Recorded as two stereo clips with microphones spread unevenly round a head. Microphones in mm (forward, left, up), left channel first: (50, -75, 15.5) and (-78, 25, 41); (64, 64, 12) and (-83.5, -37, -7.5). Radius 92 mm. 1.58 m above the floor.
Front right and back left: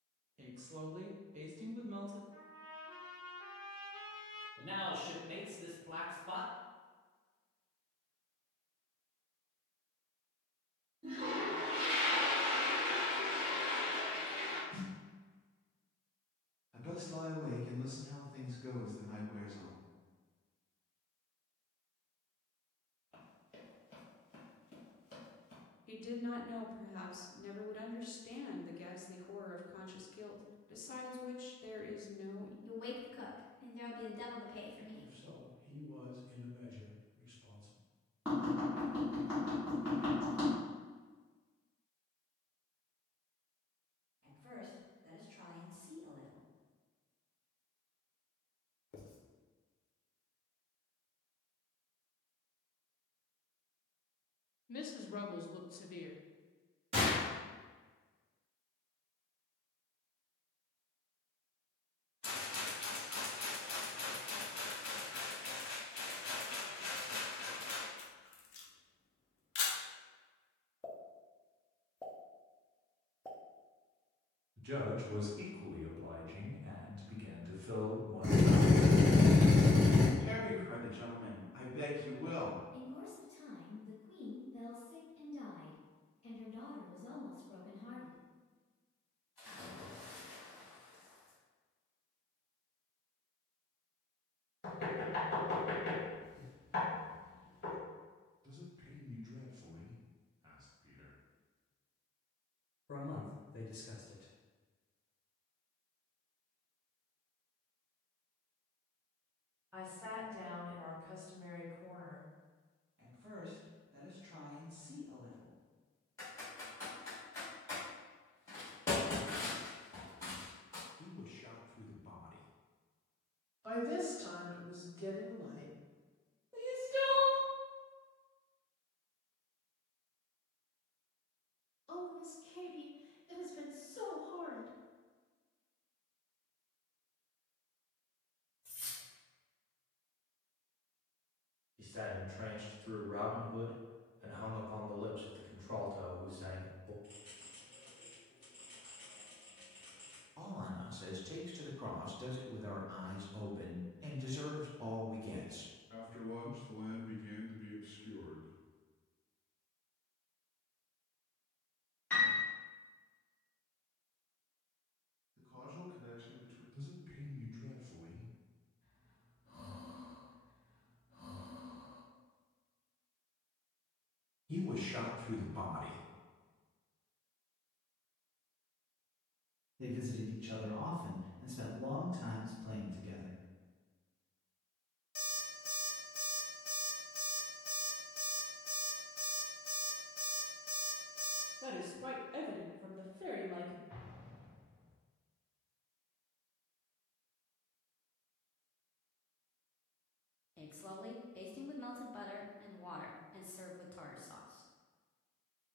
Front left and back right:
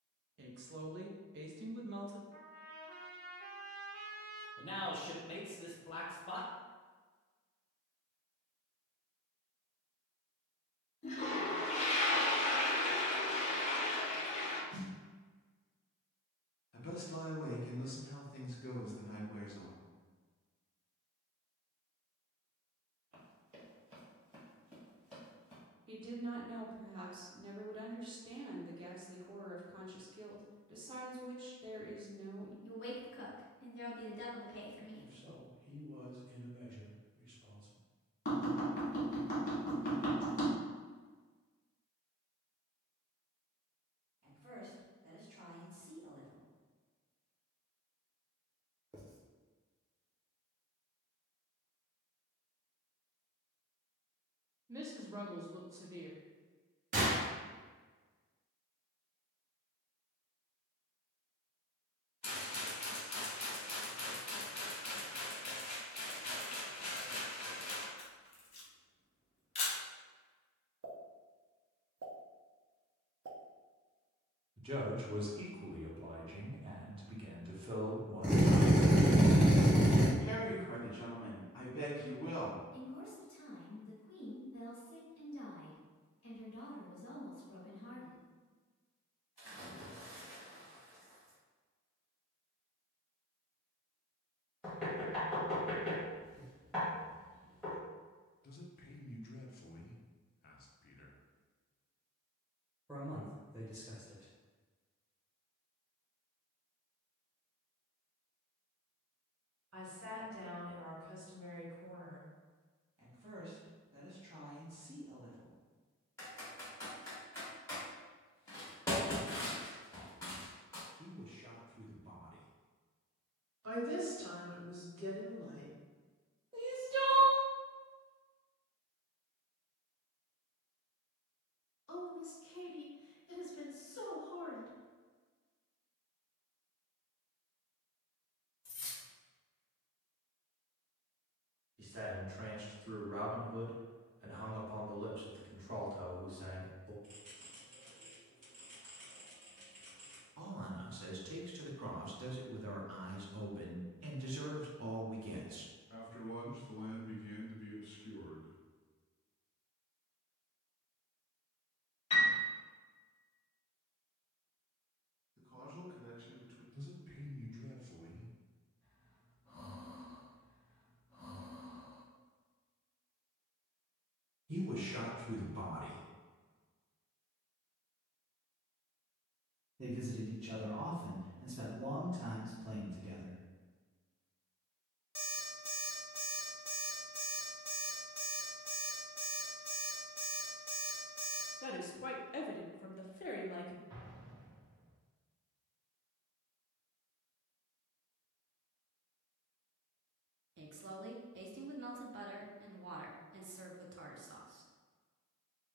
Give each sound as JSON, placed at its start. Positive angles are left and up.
{"t": 0.4, "sound": "a woman speaking", "azimuth_deg": -175, "distance_m": 0.7}
{"t": 2.3, "sound": "a trumpet", "azimuth_deg": -165, "distance_m": 0.8}
{"t": 4.6, "sound": "a man speaking", "azimuth_deg": 90, "distance_m": 0.8}
{"t": 11.0, "sound": "a toilet flushing", "azimuth_deg": 85, "distance_m": 0.6}
{"t": 14.7, "sound": "a snare drum", "azimuth_deg": -140, "distance_m": 0.8}
{"t": 16.7, "sound": "a man speaking", "azimuth_deg": 50, "distance_m": 0.8}
{"t": 23.1, "sound": "running footsteps", "azimuth_deg": -150, "distance_m": 1.9}
{"t": 25.9, "sound": "a woman speaking", "azimuth_deg": -80, "distance_m": 0.6}
{"t": 32.6, "sound": "a woman speaking", "azimuth_deg": 0, "distance_m": 0.9}
{"t": 35.0, "sound": "a man speaking", "azimuth_deg": 170, "distance_m": 1.7}
{"t": 38.2, "sound": "tapping", "azimuth_deg": 65, "distance_m": 1.3}
{"t": 44.2, "sound": "a woman speaking", "azimuth_deg": 165, "distance_m": 1.5}
{"t": 48.9, "sound": "writing", "azimuth_deg": -75, "distance_m": 0.7}
{"t": 54.7, "sound": "a woman speaking", "azimuth_deg": -70, "distance_m": 0.5}
{"t": 56.9, "sound": "a gunshot", "azimuth_deg": 175, "distance_m": 0.9}
{"t": 62.2, "sound": "a rattle", "azimuth_deg": 20, "distance_m": 1.8}
{"t": 68.0, "sound": "a camera shutter", "azimuth_deg": -25, "distance_m": 0.7}
{"t": 70.8, "sound": "a pop", "azimuth_deg": -125, "distance_m": 0.5}
{"t": 74.6, "sound": "a man speaking", "azimuth_deg": 150, "distance_m": 0.8}
{"t": 78.2, "sound": "a drill", "azimuth_deg": 130, "distance_m": 1.0}
{"t": 80.2, "sound": "a woman speaking", "azimuth_deg": -30, "distance_m": 1.3}
{"t": 82.7, "sound": "a woman speaking", "azimuth_deg": 25, "distance_m": 1.1}
{"t": 89.4, "sound": "a splash", "azimuth_deg": -150, "distance_m": 1.9}
{"t": 94.6, "sound": "knocking", "azimuth_deg": -50, "distance_m": 1.1}
{"t": 98.4, "sound": "a man speaking", "azimuth_deg": 75, "distance_m": 0.6}
{"t": 102.9, "sound": "a man speaking", "azimuth_deg": -60, "distance_m": 0.8}
{"t": 109.7, "sound": "a woman speaking", "azimuth_deg": -145, "distance_m": 1.5}
{"t": 113.0, "sound": "a woman speaking", "azimuth_deg": 155, "distance_m": 1.5}
{"t": 116.2, "sound": "typing on a keyboard", "azimuth_deg": 35, "distance_m": 1.3}
{"t": 121.0, "sound": "a man speaking", "azimuth_deg": -85, "distance_m": 0.5}
{"t": 123.6, "sound": "a woman speaking", "azimuth_deg": -145, "distance_m": 1.4}
{"t": 126.5, "sound": "crying", "azimuth_deg": 175, "distance_m": 0.7}
{"t": 131.9, "sound": "a woman speaking", "azimuth_deg": 20, "distance_m": 1.1}
{"t": 138.7, "sound": "keys jangling", "azimuth_deg": 50, "distance_m": 1.3}
{"t": 141.8, "sound": "a man speaking", "azimuth_deg": 180, "distance_m": 1.3}
{"t": 147.0, "sound": "a bell", "azimuth_deg": -160, "distance_m": 1.4}
{"t": 150.4, "sound": "a man speaking", "azimuth_deg": -145, "distance_m": 0.7}
{"t": 155.9, "sound": "a man speaking", "azimuth_deg": 0, "distance_m": 1.0}
{"t": 162.1, "sound": "a piano", "azimuth_deg": 50, "distance_m": 0.9}
{"t": 165.4, "sound": "a man speaking", "azimuth_deg": 170, "distance_m": 1.8}
{"t": 166.7, "sound": "a man speaking", "azimuth_deg": 170, "distance_m": 1.7}
{"t": 168.8, "sound": "breathing", "azimuth_deg": -30, "distance_m": 0.7}
{"t": 174.5, "sound": "a man speaking", "azimuth_deg": -155, "distance_m": 1.6}
{"t": 179.8, "sound": "a man speaking", "azimuth_deg": 160, "distance_m": 0.9}
{"t": 185.2, "sound": "an alarm clock", "azimuth_deg": 0, "distance_m": 1.0}
{"t": 191.6, "sound": "a woman speaking", "azimuth_deg": 80, "distance_m": 0.6}
{"t": 193.9, "sound": "an explosion", "azimuth_deg": 165, "distance_m": 0.9}
{"t": 200.6, "sound": "a woman speaking", "azimuth_deg": -120, "distance_m": 0.6}